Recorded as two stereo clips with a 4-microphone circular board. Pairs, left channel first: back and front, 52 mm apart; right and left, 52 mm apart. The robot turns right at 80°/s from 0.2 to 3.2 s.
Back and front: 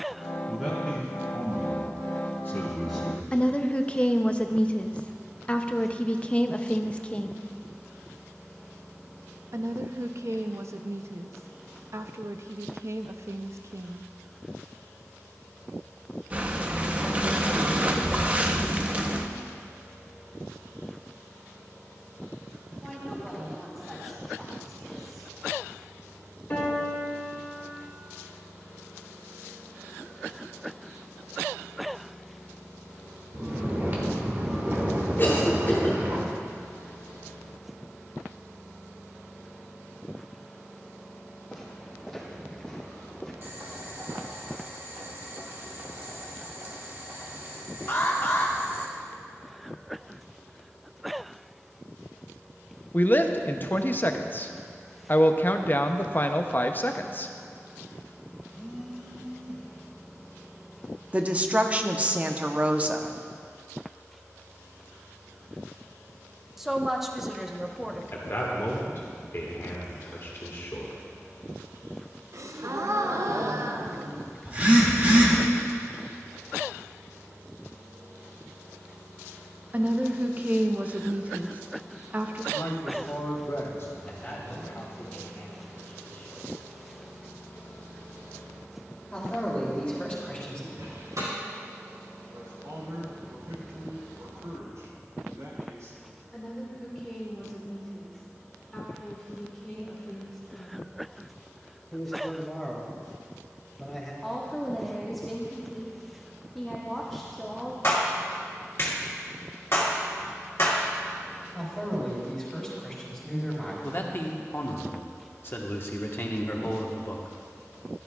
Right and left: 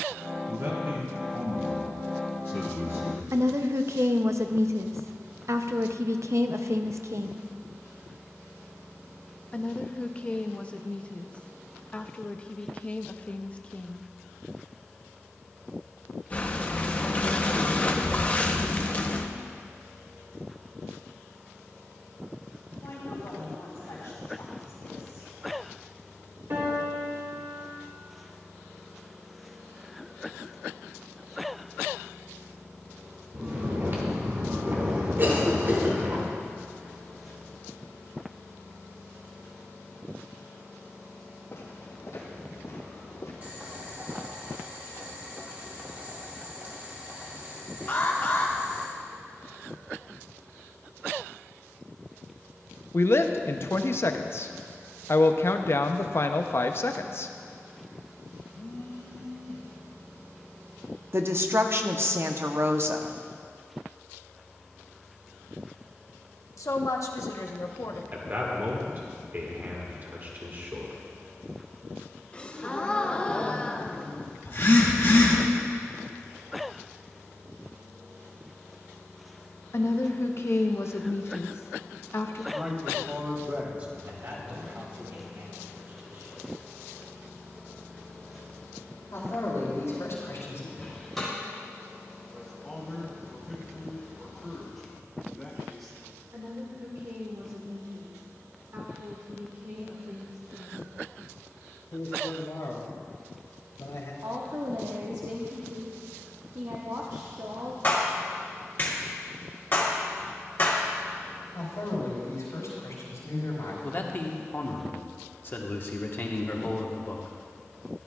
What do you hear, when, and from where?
0.5 s a man speaking: 75° left, 3 m; by 3.2 s 70° right, 3 m
3.3 s a woman speaking: 115° left, 0.6 m
9.5 s a woman speaking: 25° right, 0.6 m
16.3 s breathing: 45° right, 0.7 m
22.8 s a woman speaking: 85° right, 4 m
26.5 s a piano: 125° left, 3.5 m
33.3 s snoring: 50° left, 1.6 m
35.2 s a cough: 135° left, 4.5 m
41.5 s footsteps: 85° right, 3 m; by 43.3 s 95° right, 4 m
43.4 s boiling: 35° left, 1.7 m
47.9 s an alarm: 140° right, 1.4 m
52.9 s a woman speaking: 125° right, 0.6 m
58.5 s a phone buzzing: 90° right, 1.1 m
61.1 s a woman speaking: 60° left, 0.7 m
66.6 s a woman speaking: 85° right, 0.9 m
68.1 s a man speaking: 140° left, 1.6 m
72.3 s a gasp: 20° right, 0.6 m
74.5 s a phone buzzing: 55° right, 2 m
79.7 s a woman speaking: 60° right, 0.8 m
82.5 s a man speaking: 150° left, 2 m
84.1 s a man speaking: 110° left, 3.5 m
89.1 s a man speaking: 105° right, 3 m
90.8 s a door slam: 5° right, 4.5 m
92.3 s a man speaking: 5° right, 3.5 m
96.3 s a woman speaking: 100° left, 1.8 m
101.9 s a man speaking: 95° right, 2 m
104.2 s a woman speaking: 95° left, 0.9 m
107.8 s a clap: 140° right, 1.9 m
111.5 s a man speaking: 95° right, 4 m
113.8 s a man speaking: 135° right, 1.2 m